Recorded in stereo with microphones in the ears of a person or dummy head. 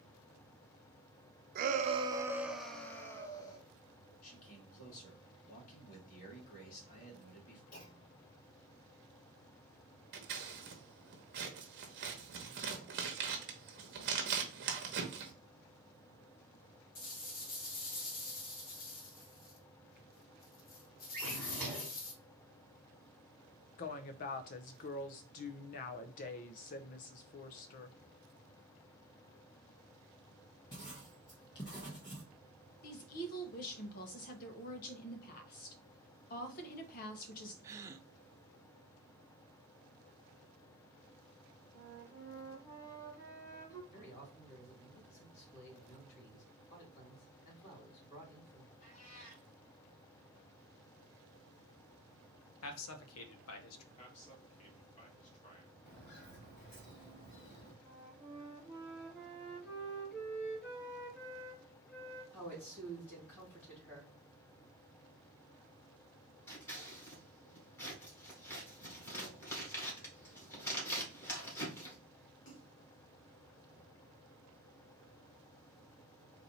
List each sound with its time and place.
1.6 s a shout: 50° right (ahead or behind), 0.7 m; by 3.6 s 20° left (ahead or behind), 1.3 m
4.2 s a man speaking: 45° left (ahead or behind), 2 m
7.7 s a clunk: 45° left (ahead or behind), 2.5 m
10.1 s scissors: 50° right (ahead or behind), 1.0 m
16.9 s a rattle: 40° left (ahead or behind), 0.9 m
21.1 s a drawer: 10° left (ahead or behind), 1.6 m
23.8 s a woman speaking: 45° left (ahead or behind), 0.6 m
30.7 s writing: 20° left (ahead or behind), 0.9 m
32.8 s a woman speaking: 50° left (ahead or behind), 1.0 m
37.6 s a gasp: 15° right (ahead or behind), 0.6 m
41.7 s a flute: 20° left (ahead or behind), 3 m
43.9 s a man speaking: 45° left (ahead or behind), 3 m
48.8 s a cat meowing: 40° left (ahead or behind), 2.5 m
52.6 s a man speaking: 85° left, 0.9 m
54.0 s a man speaking: 40° left (ahead or behind), 1.5 m
55.9 s footsteps: 40° left (ahead or behind), 2.0 m; by 57.7 s 25° left (ahead or behind), 1.8 m
57.8 s a flute: 5° left (ahead or behind), 2.5 m
62.3 s a woman speaking: 10° left (ahead or behind), 2.5 m
66.5 s scissors: 15° left (ahead or behind), 1.8 m
72.5 s a splash: 65° left (ahead or behind), 1.8 m